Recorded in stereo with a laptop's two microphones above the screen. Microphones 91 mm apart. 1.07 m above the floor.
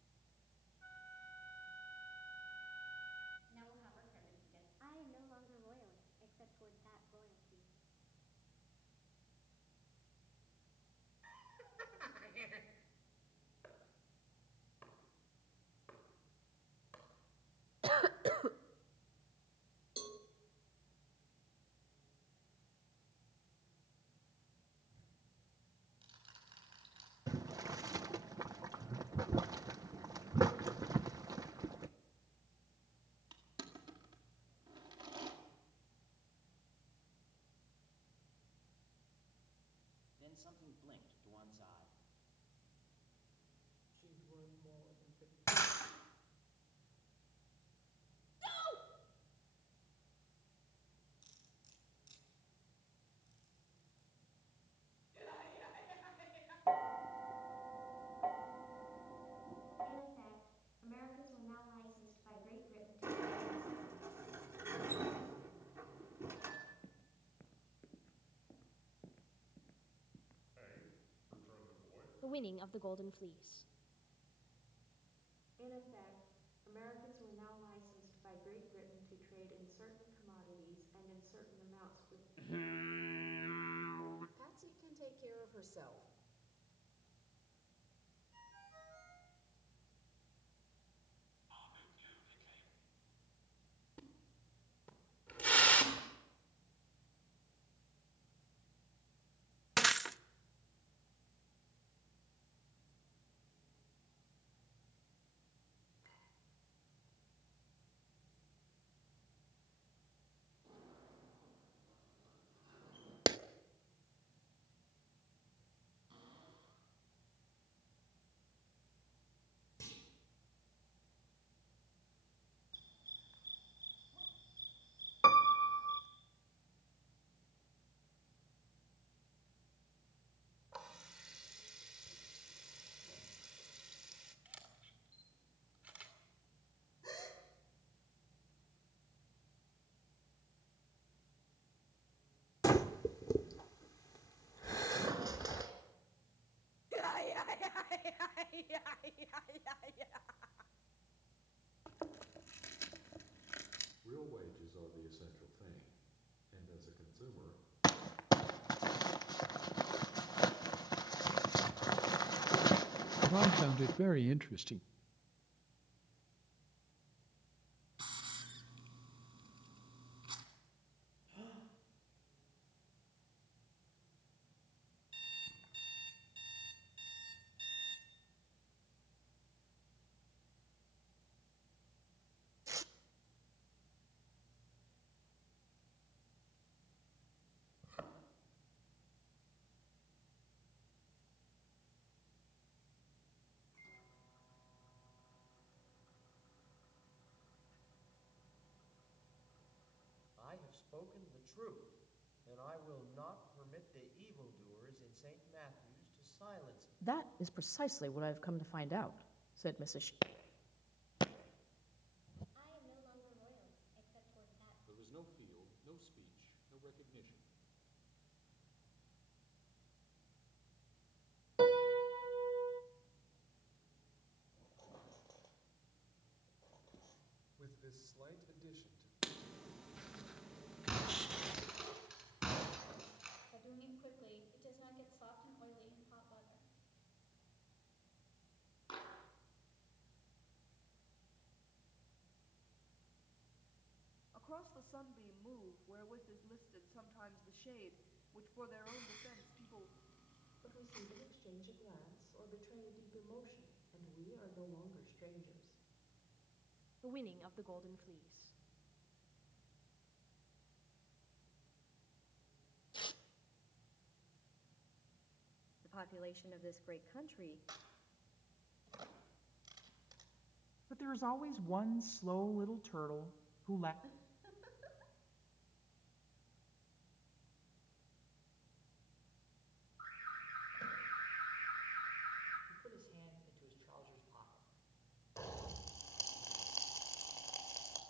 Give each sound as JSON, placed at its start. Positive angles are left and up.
{"t": 0.8, "sound": "a flute", "side_deg": 20, "distance_m": 1.0}
{"t": 3.5, "sound": "a woman speaking", "side_deg": -15, "distance_m": 6.5}
{"t": 4.8, "sound": "a woman speaking", "side_deg": -15, "distance_m": 3.0}
{"t": 11.2, "sound": "laughter", "side_deg": -15, "distance_m": 5.5}
{"t": 13.6, "sound": "chopping", "side_deg": 20, "distance_m": 5.0}
{"t": 17.8, "sound": "a cough", "side_deg": -85, "distance_m": 0.6}
{"t": 20.0, "sound": "a cowbell", "side_deg": -75, "distance_m": 2.0}
{"t": 24.9, "sound": "ticking", "side_deg": -85, "distance_m": 7.5}
{"t": 27.3, "sound": "boiling", "side_deg": -40, "distance_m": 0.8}
{"t": 33.3, "sound": "crushing", "side_deg": -60, "distance_m": 2.0}
{"t": 40.2, "sound": "a man speaking", "side_deg": -75, "distance_m": 3.0}
{"t": 43.9, "sound": "a woman speaking", "side_deg": -30, "distance_m": 4.5}
{"t": 45.5, "sound": "breaking glass", "side_deg": 30, "distance_m": 4.5}
{"t": 48.4, "sound": "a shout", "side_deg": 60, "distance_m": 1.4}
{"t": 51.2, "sound": "cutlery clinking", "side_deg": 55, "distance_m": 6.0}
{"t": 55.1, "sound": "laughter", "side_deg": 15, "distance_m": 9.0}
{"t": 56.7, "sound": "a bell", "side_deg": -10, "distance_m": 0.9}
{"t": 59.9, "sound": "a woman speaking", "side_deg": 15, "distance_m": 9.0}
{"t": 63.0, "sound": "a sliding door", "side_deg": -30, "distance_m": 3.5}
{"t": 66.8, "sound": "footsteps", "side_deg": 20, "distance_m": 1.4}
{"t": 70.6, "sound": "a man speaking", "side_deg": -5, "distance_m": 6.0}
{"t": 72.2, "sound": "a woman speaking", "side_deg": 70, "distance_m": 0.6}
{"t": 75.6, "sound": "a woman speaking", "side_deg": -25, "distance_m": 4.0}
{"t": 82.4, "sound": "singing", "side_deg": 60, "distance_m": 1.2}
{"t": 84.4, "sound": "a woman speaking", "side_deg": -40, "distance_m": 4.0}
{"t": 88.3, "sound": "a ringtone", "side_deg": -25, "distance_m": 10.0}
{"t": 91.5, "sound": "whispering", "side_deg": -80, "distance_m": 6.0}
{"t": 94.0, "sound": "a splash", "side_deg": 15, "distance_m": 2.0}
{"t": 99.8, "sound": "breaking glass", "side_deg": 0, "distance_m": 0.7}
{"t": 106.0, "sound": "a clink", "side_deg": 40, "distance_m": 8.5}
{"t": 110.6, "sound": "a sliding door", "side_deg": -55, "distance_m": 9.0}
{"t": 113.3, "sound": "a clap", "side_deg": -50, "distance_m": 0.7}
{"t": 116.1, "sound": "a cupboard door", "side_deg": -65, "distance_m": 7.0}
{"t": 119.8, "sound": "a clunk", "side_deg": 35, "distance_m": 4.5}
{"t": 122.7, "sound": "a dog barking", "side_deg": -40, "distance_m": 3.5}
{"t": 125.2, "sound": "a piano", "side_deg": 40, "distance_m": 0.6}
{"t": 130.7, "sound": "a running tap", "side_deg": -10, "distance_m": 2.0}
{"t": 134.4, "sound": "a camera shutter", "side_deg": -15, "distance_m": 3.0}
{"t": 137.0, "sound": "a gasp", "side_deg": 45, "distance_m": 5.0}
{"t": 142.6, "sound": "breathing", "side_deg": 40, "distance_m": 1.0}
{"t": 144.6, "sound": "a squeak", "side_deg": -45, "distance_m": 2.5}
{"t": 146.9, "sound": "laughter", "side_deg": 30, "distance_m": 0.6}
{"t": 151.9, "sound": "chewing", "side_deg": 30, "distance_m": 1.4}
{"t": 154.0, "sound": "a man speaking", "side_deg": -55, "distance_m": 3.5}
{"t": 157.8, "sound": "crumpling", "side_deg": 45, "distance_m": 0.8}
{"t": 163.2, "sound": "a man speaking", "side_deg": -5, "distance_m": 0.5}
{"t": 168.0, "sound": "a hiss", "side_deg": -65, "distance_m": 2.0}
{"t": 171.3, "sound": "a gasp", "side_deg": -75, "distance_m": 6.5}
{"t": 175.1, "sound": "an alarm clock", "side_deg": -70, "distance_m": 4.0}
{"t": 182.7, "sound": "tearing paper", "side_deg": -35, "distance_m": 0.6}
{"t": 187.8, "sound": "a thud", "side_deg": -20, "distance_m": 2.0}
{"t": 193.7, "sound": "a microwave", "side_deg": 40, "distance_m": 10.0}
{"t": 200.4, "sound": "a man speaking", "side_deg": -5, "distance_m": 5.0}
{"t": 207.0, "sound": "a woman speaking", "side_deg": 30, "distance_m": 0.9}
{"t": 210.2, "sound": "a clap", "side_deg": 50, "distance_m": 0.6}
{"t": 212.6, "sound": "a woman speaking", "side_deg": -85, "distance_m": 4.5}
{"t": 214.9, "sound": "a man speaking", "side_deg": -80, "distance_m": 3.5}
{"t": 221.6, "sound": "a piano", "side_deg": -60, "distance_m": 0.7}
{"t": 224.5, "sound": "a squeak", "side_deg": 45, "distance_m": 4.0}
{"t": 227.6, "sound": "a man speaking", "side_deg": -45, "distance_m": 3.5}
{"t": 229.2, "sound": "writing", "side_deg": -10, "distance_m": 1.2}
{"t": 230.9, "sound": "breaking glass", "side_deg": -10, "distance_m": 6.5}
{"t": 233.5, "sound": "a woman speaking", "side_deg": 80, "distance_m": 5.0}
{"t": 238.9, "sound": "a clap", "side_deg": 65, "distance_m": 9.0}
{"t": 244.3, "sound": "a woman speaking", "side_deg": 15, "distance_m": 1.7}
{"t": 248.9, "sound": "a hiss", "side_deg": 15, "distance_m": 4.5}
{"t": 250.6, "sound": "a woman speaking", "side_deg": 45, "distance_m": 5.0}
{"t": 257.0, "sound": "a woman speaking", "side_deg": -20, "distance_m": 1.3}
{"t": 262.9, "sound": "tearing paper", "side_deg": 60, "distance_m": 0.6}
{"t": 265.8, "sound": "a woman speaking", "side_deg": 30, "distance_m": 1.7}
{"t": 267.7, "sound": "a crack", "side_deg": -50, "distance_m": 3.5}
{"t": 270.9, "sound": "a woman speaking", "side_deg": 25, "distance_m": 1.1}
{"t": 274.0, "sound": "a giggle", "side_deg": -25, "distance_m": 2.5}
{"t": 280.0, "sound": "an alarm", "side_deg": 55, "distance_m": 7.5}
{"t": 282.7, "sound": "a man speaking", "side_deg": -65, "distance_m": 5.5}
{"t": 285.4, "sound": "a pop", "side_deg": 30, "distance_m": 3.0}